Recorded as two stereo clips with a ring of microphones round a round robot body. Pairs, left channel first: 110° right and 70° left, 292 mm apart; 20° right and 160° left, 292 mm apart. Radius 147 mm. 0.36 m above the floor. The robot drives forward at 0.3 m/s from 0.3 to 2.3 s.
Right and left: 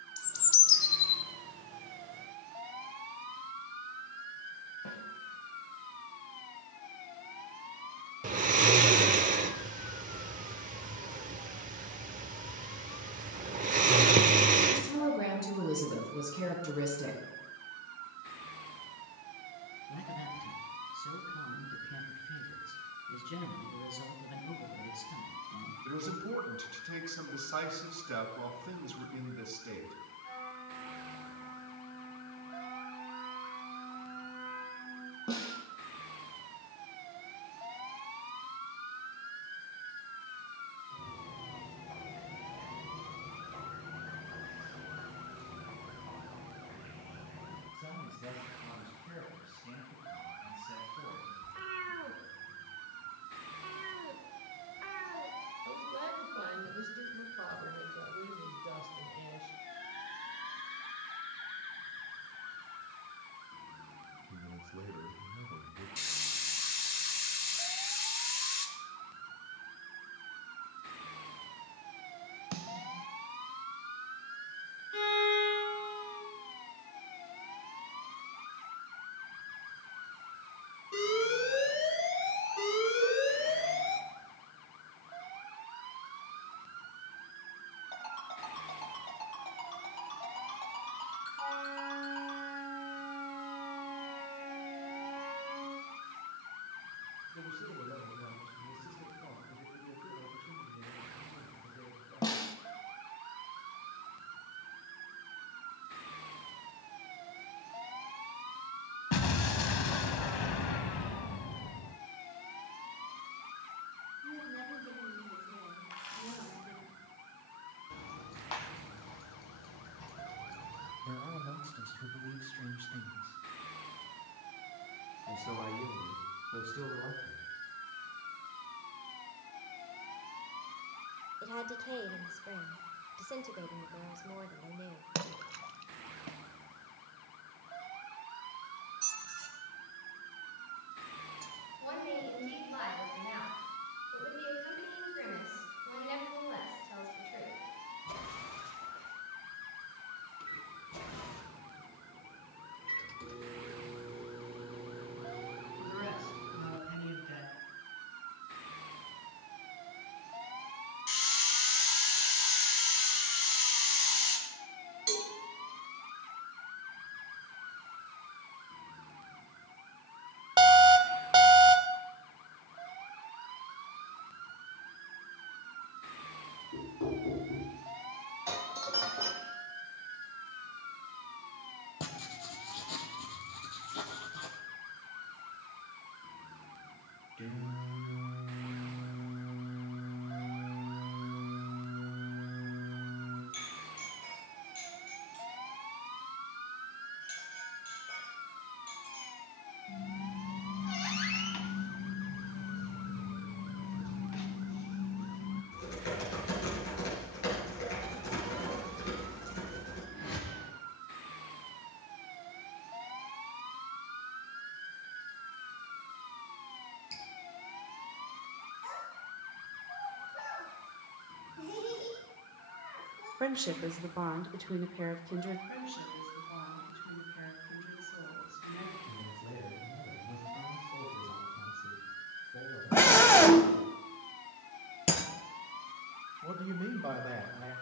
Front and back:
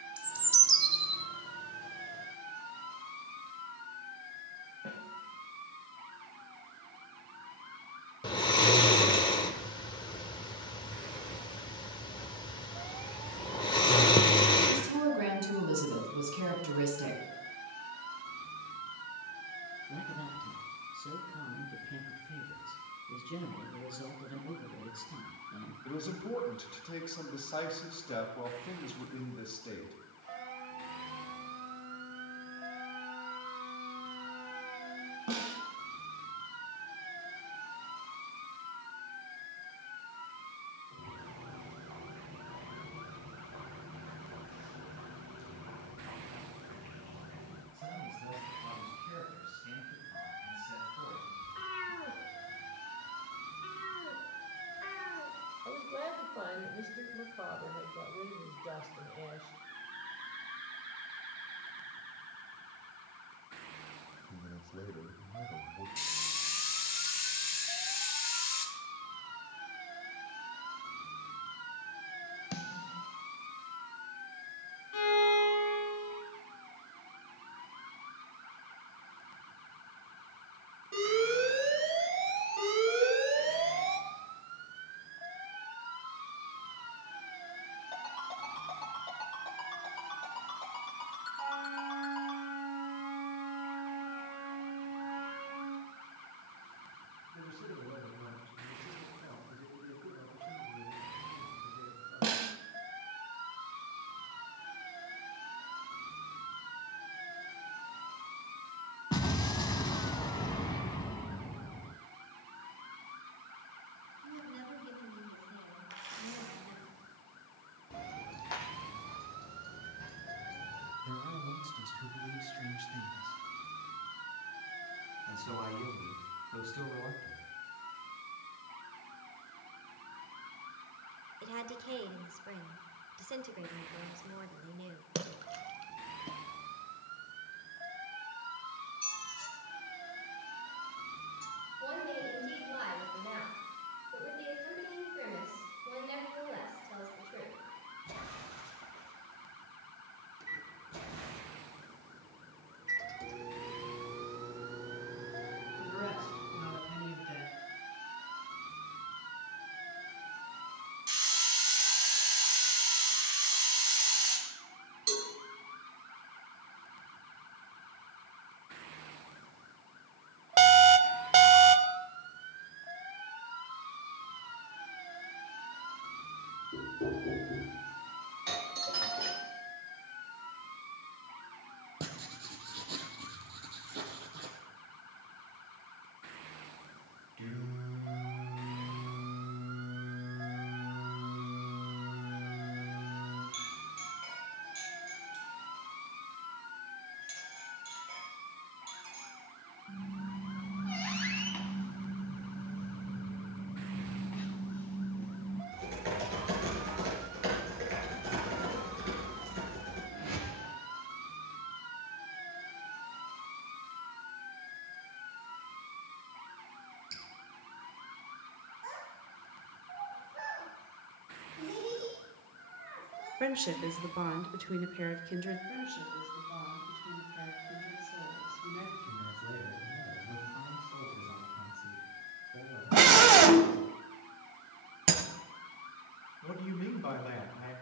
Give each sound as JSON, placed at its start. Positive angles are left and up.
{"t": 0.2, "sound": "a bird", "azimuth_deg": -115, "distance_m": 0.8}
{"t": 4.8, "sound": "a snare drum", "azimuth_deg": -145, "distance_m": 4.5}
{"t": 8.2, "sound": "snoring", "azimuth_deg": 35, "distance_m": 1.0}
{"t": 14.7, "sound": "a woman speaking", "azimuth_deg": 170, "distance_m": 4.5}
{"t": 19.9, "sound": "a man speaking", "azimuth_deg": -95, "distance_m": 4.0}
{"t": 25.9, "sound": "a man speaking", "azimuth_deg": 50, "distance_m": 2.5}
{"t": 30.2, "sound": "a flute", "azimuth_deg": 180, "distance_m": 5.0}
{"t": 35.3, "sound": "a snare drum", "azimuth_deg": 170, "distance_m": 2.5}
{"t": 40.9, "sound": "boiling", "azimuth_deg": -155, "distance_m": 8.0}
{"t": 47.7, "sound": "a man speaking", "azimuth_deg": -175, "distance_m": 7.0}
{"t": 51.4, "sound": "a cat meowing", "azimuth_deg": 25, "distance_m": 1.4}
{"t": 55.6, "sound": "a woman speaking", "azimuth_deg": 75, "distance_m": 1.5}
{"t": 59.6, "sound": "a bird", "azimuth_deg": 175, "distance_m": 3.5}
{"t": 64.2, "sound": "a man speaking", "azimuth_deg": 50, "distance_m": 1.6}
{"t": 66.0, "sound": "a hiss", "azimuth_deg": -70, "distance_m": 1.4}
{"t": 72.5, "sound": "a snare drum", "azimuth_deg": 35, "distance_m": 0.7}
{"t": 74.9, "sound": "a violin", "azimuth_deg": -65, "distance_m": 3.0}
{"t": 80.9, "sound": "an alarm", "azimuth_deg": -155, "distance_m": 1.8}
{"t": 83.0, "sound": "a cowbell", "azimuth_deg": -150, "distance_m": 6.0}
{"t": 87.9, "sound": "a ringtone", "azimuth_deg": -100, "distance_m": 6.5}
{"t": 91.4, "sound": "a flute", "azimuth_deg": 155, "distance_m": 5.5}
{"t": 97.3, "sound": "a man speaking", "azimuth_deg": -165, "distance_m": 5.5}
{"t": 102.2, "sound": "a snare drum", "azimuth_deg": 170, "distance_m": 1.2}
{"t": 109.1, "sound": "an explosion", "azimuth_deg": -100, "distance_m": 0.8}
{"t": 114.2, "sound": "a woman speaking", "azimuth_deg": 150, "distance_m": 5.0}
{"t": 115.9, "sound": "a dropped coin", "azimuth_deg": -150, "distance_m": 3.0}
{"t": 117.9, "sound": "ticking", "azimuth_deg": -85, "distance_m": 2.5}
{"t": 121.0, "sound": "a man speaking", "azimuth_deg": 150, "distance_m": 2.0}
{"t": 125.3, "sound": "a man speaking", "azimuth_deg": 150, "distance_m": 3.5}
{"t": 131.4, "sound": "a woman speaking", "azimuth_deg": 140, "distance_m": 1.1}
{"t": 135.2, "sound": "a splash", "azimuth_deg": 85, "distance_m": 0.8}
{"t": 139.0, "sound": "a squeak", "azimuth_deg": 50, "distance_m": 2.5}
{"t": 141.8, "sound": "a woman speaking", "azimuth_deg": -130, "distance_m": 7.5}
{"t": 148.1, "sound": "an explosion", "azimuth_deg": -150, "distance_m": 9.0}
{"t": 150.4, "sound": "a microwave", "azimuth_deg": 100, "distance_m": 0.6}
{"t": 155.8, "sound": "a man speaking", "azimuth_deg": -75, "distance_m": 4.0}
{"t": 161.1, "sound": "a hiss", "azimuth_deg": -125, "distance_m": 3.0}
{"t": 165.1, "sound": "a cowbell", "azimuth_deg": 115, "distance_m": 3.0}
{"t": 170.6, "sound": "an alarm", "azimuth_deg": 120, "distance_m": 0.5}
{"t": 176.7, "sound": "knocking", "azimuth_deg": -85, "distance_m": 2.5}
{"t": 178.5, "sound": "a doorbell", "azimuth_deg": 140, "distance_m": 1.5}
{"t": 182.0, "sound": "writing", "azimuth_deg": -145, "distance_m": 1.8}
{"t": 187.4, "sound": "singing", "azimuth_deg": 175, "distance_m": 6.5}
{"t": 193.5, "sound": "a clink", "azimuth_deg": 180, "distance_m": 7.0}
{"t": 199.9, "sound": "a squeak", "azimuth_deg": -105, "distance_m": 1.8}
{"t": 205.7, "sound": "typing on a keyboard", "azimuth_deg": -155, "distance_m": 8.0}
{"t": 210.1, "sound": "a whoosh", "azimuth_deg": -170, "distance_m": 4.5}
{"t": 217.1, "sound": "dripping", "azimuth_deg": 180, "distance_m": 4.0}
{"t": 218.8, "sound": "a child speaking", "azimuth_deg": -155, "distance_m": 2.0}
{"t": 223.4, "sound": "a woman speaking", "azimuth_deg": 130, "distance_m": 1.1}
{"t": 225.7, "sound": "a woman speaking", "azimuth_deg": -135, "distance_m": 6.0}
{"t": 229.0, "sound": "a man speaking", "azimuth_deg": -160, "distance_m": 5.5}
{"t": 232.9, "sound": "a scream", "azimuth_deg": 165, "distance_m": 1.7}
{"t": 235.1, "sound": "breaking glass", "azimuth_deg": 175, "distance_m": 1.9}
{"t": 236.4, "sound": "a man speaking", "azimuth_deg": -5, "distance_m": 1.8}